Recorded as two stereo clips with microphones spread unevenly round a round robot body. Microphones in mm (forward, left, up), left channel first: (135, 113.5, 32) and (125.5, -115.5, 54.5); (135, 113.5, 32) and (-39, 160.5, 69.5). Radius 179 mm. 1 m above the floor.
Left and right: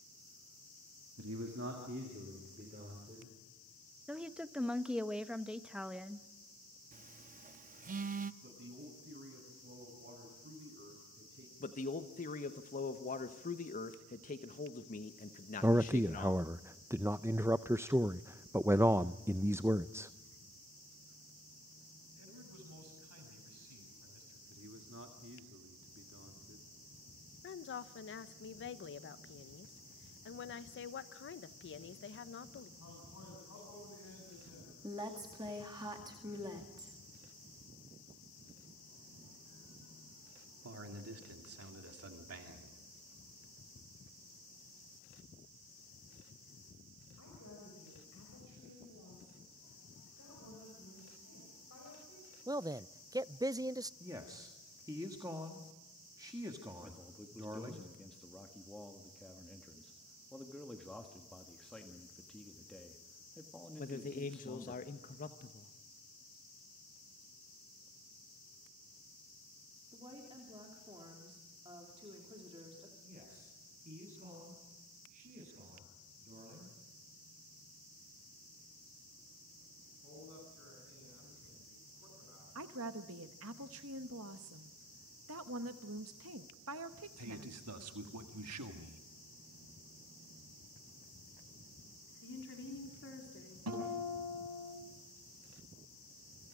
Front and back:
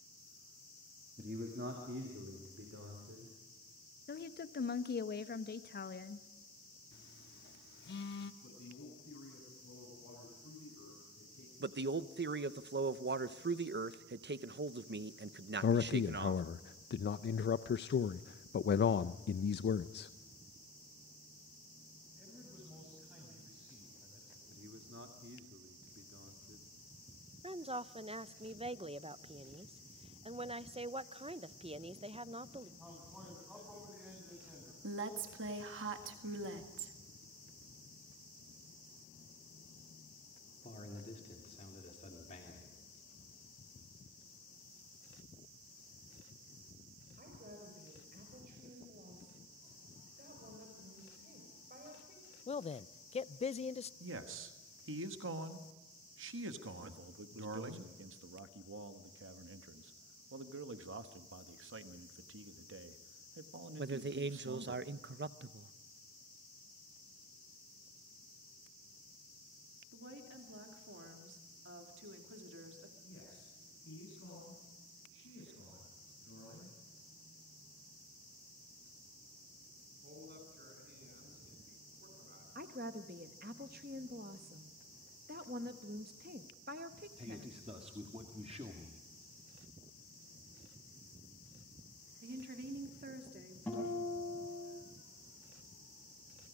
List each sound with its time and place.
1.2 s a man speaking: 130° right, 1.8 m; by 3.3 s 165° right, 4.5 m
4.1 s a woman speaking: 5° right, 1.4 m
6.9 s a phone buzzing: 55° right, 0.6 m
8.4 s a man speaking: 50° right, 9 m
11.6 s a man speaking: 140° left, 1.0 m
15.6 s a man speaking: 10° right, 0.6 m
22.2 s a man speaking: 110° right, 7 m
24.5 s a man speaking: 145° right, 2 m
27.4 s a woman speaking: 100° left, 0.9 m
32.8 s a man speaking: 80° left, 10 m
34.8 s a woman speaking: 170° right, 1.7 m
40.6 s a man speaking: 80° right, 3 m
47.2 s a woman speaking: 135° left, 5.5 m
52.5 s a man speaking: 15° right, 0.6 m
54.0 s a man speaking: 175° right, 1.4 m
56.8 s a man speaking: 175° left, 1.3 m
63.8 s a man speaking: 145° left, 0.9 m
69.9 s a woman speaking: 170° right, 3 m
73.0 s a man speaking: 40° right, 9 m
80.0 s a man speaking: 140° left, 8.5 m
82.5 s a woman speaking: 135° right, 0.9 m
87.2 s a man speaking: 125° right, 1.8 m
92.2 s a woman speaking: 135° left, 3 m
93.7 s a guitar: 100° right, 6.5 m